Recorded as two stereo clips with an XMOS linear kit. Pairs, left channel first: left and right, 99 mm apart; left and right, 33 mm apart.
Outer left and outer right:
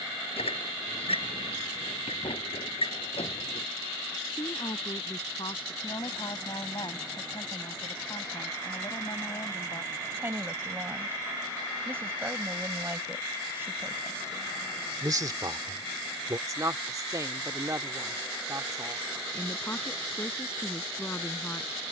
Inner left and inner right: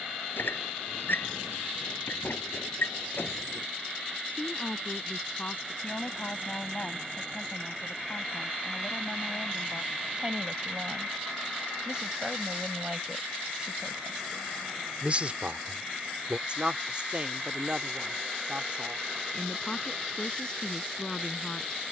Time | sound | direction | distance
0.4 | a squeak | 65° left (ahead or behind) | ?
4.3 | a woman speaking | 50° left (ahead or behind) | ?
5.8 | a woman speaking | 45° left (ahead or behind) | ?
10.2 | a woman speaking | 20° right (ahead or behind) | ?
15.0 | a man speaking | 35° right (ahead or behind) | ?
16.5 | a woman speaking | 30° right (ahead or behind) | ?
19.3 | a woman speaking | 25° left (ahead or behind) | ?